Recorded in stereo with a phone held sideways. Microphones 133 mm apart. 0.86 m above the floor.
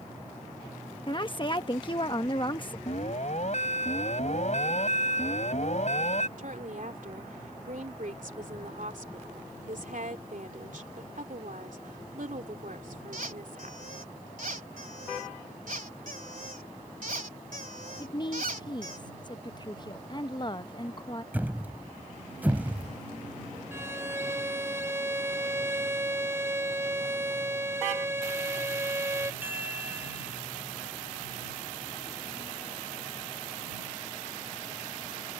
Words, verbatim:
Can I say I think you are on the wrong side? Shortly after, Green Breeks was in the hospital, his head bandaged, but otherwise little the worse from his mishap. It means peace, said Petruchio, and love and quiet.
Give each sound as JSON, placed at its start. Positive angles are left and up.
{"t": 1.1, "sound": "a woman speaking", "side_deg": 35}
{"t": 2.9, "sound": "an alarm", "side_deg": 55}
{"t": 6.4, "sound": "a woman speaking", "side_deg": -70}
{"t": 13.1, "sound": "a squeak", "side_deg": -70}
{"t": 18.0, "sound": "a woman speaking", "side_deg": 30}
{"t": 21.3, "sound": "a thud", "side_deg": -15}
{"t": 23.7, "sound": "a violin", "side_deg": -20}
{"t": 29.4, "sound": "a chime", "side_deg": -15}